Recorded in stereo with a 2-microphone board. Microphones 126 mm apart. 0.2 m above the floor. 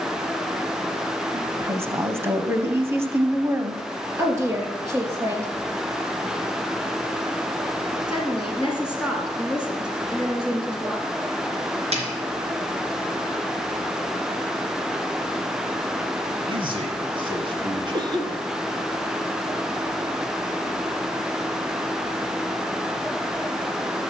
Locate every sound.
1.3 s a woman speaking: 20° right (ahead or behind), 1.0 m
4.2 s a woman speaking: 25° right (ahead or behind), 4 m
8.1 s a woman speaking: 5° right (ahead or behind), 2 m
11.9 s a snare drum: 55° right (ahead or behind), 3.5 m
16.5 s a man speaking: 40° right (ahead or behind), 4 m
17.9 s a cough: 35° right (ahead or behind), 2.5 m